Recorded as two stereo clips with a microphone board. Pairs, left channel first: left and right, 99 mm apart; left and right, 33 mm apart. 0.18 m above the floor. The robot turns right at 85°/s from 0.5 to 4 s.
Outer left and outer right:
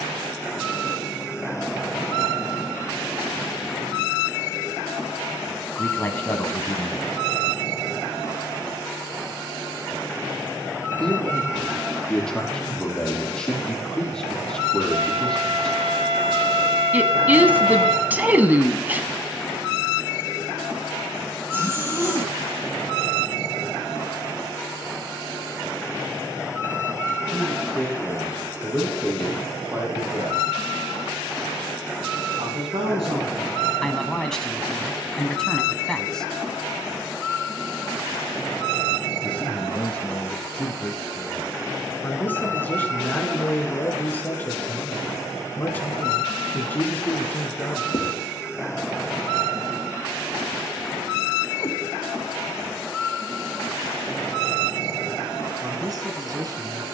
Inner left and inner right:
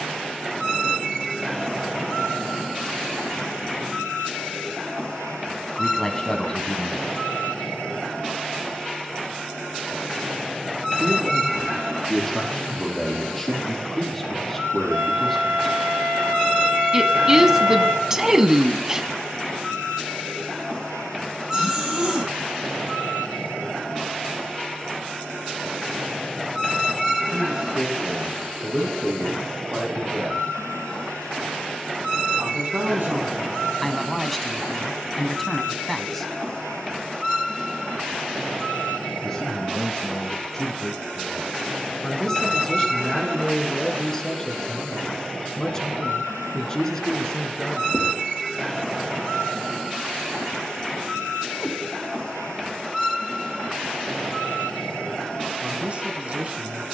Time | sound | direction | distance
5.8 | a man speaking | 20° left (ahead or behind) | 1.5 m
11.0 | a man speaking | 10° left (ahead or behind) | 5 m
14.9 | a flute | 75° right (ahead or behind) | 10 m
16.9 | a woman speaking | 20° right (ahead or behind) | 1.1 m
21.5 | a zipper | 30° right (ahead or behind) | 5.5 m
27.3 | a man speaking | 20° right (ahead or behind) | 5.5 m
32.3 | a man speaking | 75° right (ahead or behind) | 6 m
33.8 | a man speaking | 5° left (ahead or behind) | 1.0 m
39.2 | a man speaking | 10° left (ahead or behind) | 3 m
42.0 | a man speaking | 20° left (ahead or behind) | 2.5 m
47.9 | writing | 55° left (ahead or behind) | 3.5 m
51.6 | a cat meowing | 30° left (ahead or behind) | 2.5 m
55.6 | a man speaking | 40° right (ahead or behind) | 2.0 m